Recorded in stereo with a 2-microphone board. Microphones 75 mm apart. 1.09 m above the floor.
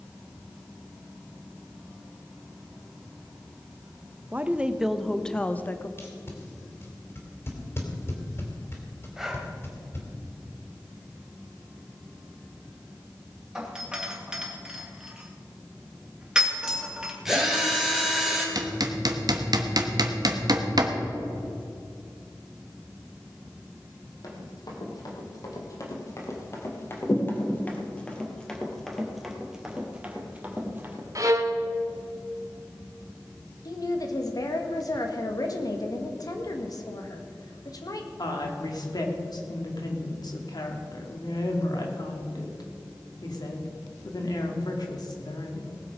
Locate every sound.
4.3 s a woman speaking: 25° right (ahead or behind), 0.9 m; by 5.9 s 30° left (ahead or behind), 0.8 m
6.0 s tape being pulled: 35° left (ahead or behind), 3 m
9.2 s breathing: 5° right (ahead or behind), 2 m
13.6 s a doorbell: 10° right (ahead or behind), 2.5 m
17.2 s a drill: 5° right (ahead or behind), 3 m
18.6 s hammering: 60° right (ahead or behind), 1.1 m
24.2 s running footsteps: 60° left (ahead or behind), 3 m; by 31.1 s 30° right (ahead or behind), 2 m
31.1 s a violin: 50° right (ahead or behind), 1.2 m
33.6 s a woman speaking: 55° left (ahead or behind), 1.7 m
38.2 s a woman speaking: 65° left (ahead or behind), 2.5 m